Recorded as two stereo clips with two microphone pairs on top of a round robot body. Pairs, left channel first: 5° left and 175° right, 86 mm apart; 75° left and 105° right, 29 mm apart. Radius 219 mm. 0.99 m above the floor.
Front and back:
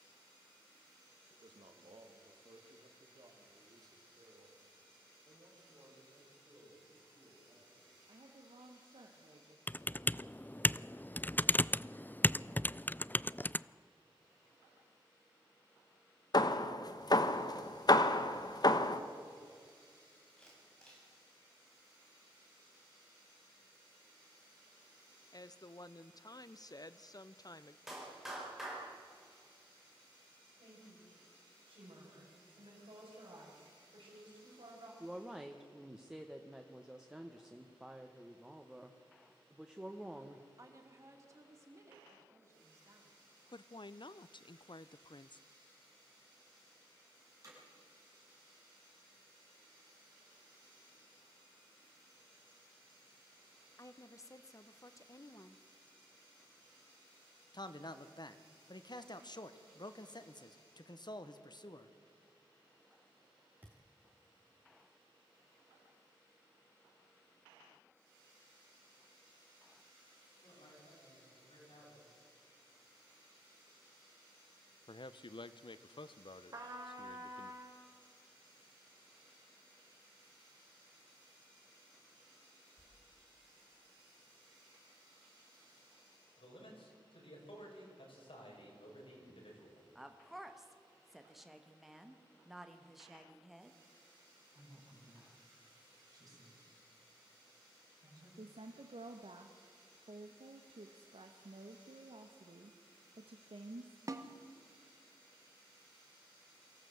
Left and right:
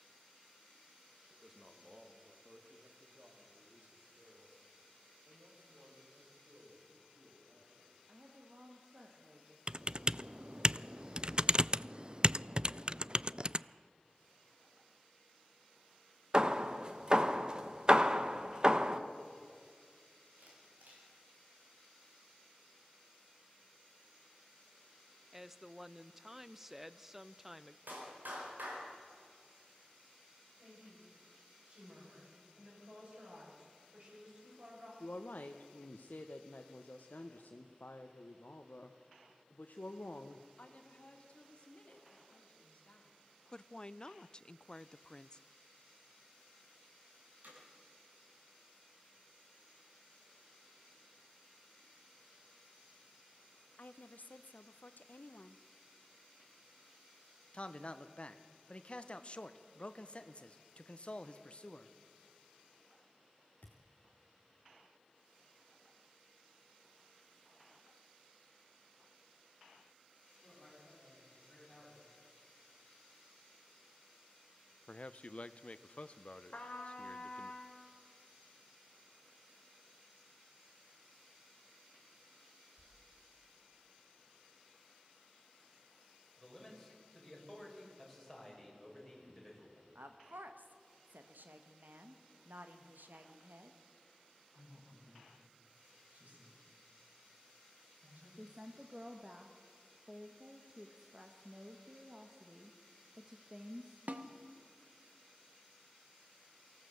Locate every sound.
1.3 s a man speaking: 175° left, 1.9 m; by 8.0 s 125° right, 8 m
8.1 s a woman speaking: 155° right, 2.0 m
9.7 s typing on a keyboard: 65° right, 0.5 m
16.3 s hammering: 40° right, 0.8 m
20.4 s a camera shutter: 80° right, 6.5 m
25.3 s a woman speaking: 20° right, 0.8 m
27.9 s a clap: 90° right, 4.5 m
30.6 s a woman speaking: 150° right, 5.5 m
35.0 s a woman speaking: 105° left, 1.1 m
40.6 s a woman speaking: 130° left, 2.5 m
43.5 s a woman speaking: 20° left, 0.6 m
47.4 s hammering: 125° right, 7.5 m
53.8 s a woman speaking: 60° left, 0.9 m
57.5 s a man speaking: 35° left, 1.2 m
63.6 s a thud: 105° left, 0.7 m
70.4 s a man speaking: 5° right, 9.5 m
74.9 s a man speaking: 30° left, 0.6 m
76.5 s a trumpet: 130° left, 1.2 m
82.8 s a whoosh: 130° right, 10 m
86.4 s a man speaking: 15° right, 5.5 m
90.0 s a woman speaking: 90° right, 1.3 m
94.5 s a woman speaking: 125° right, 9 m
98.4 s a woman speaking: 170° right, 1.2 m
104.1 s a snare drum: 130° right, 1.5 m